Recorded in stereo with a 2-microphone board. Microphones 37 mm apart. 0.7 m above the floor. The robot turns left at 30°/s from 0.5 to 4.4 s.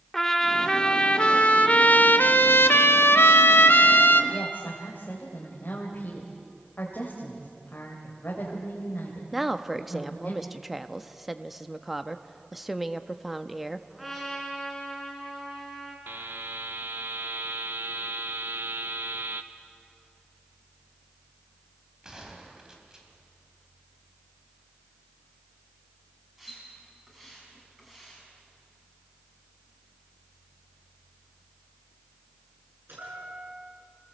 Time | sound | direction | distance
0.1 | a trumpet | 170° left | 1.0 m
4.3 | a woman speaking | 50° left (ahead or behind) | 3 m
9.3 | a woman speaking | 5° right (ahead or behind) | 0.8 m
13.9 | a trumpet | centre (ahead or behind) | 4 m
16.1 | a buzzer | 70° right (ahead or behind) | 0.9 m
22.0 | a gunshot | 15° right (ahead or behind) | 3 m
26.4 | a splash | 10° right (ahead or behind) | 6.5 m
32.9 | a chime | 65° right (ahead or behind) | 8.5 m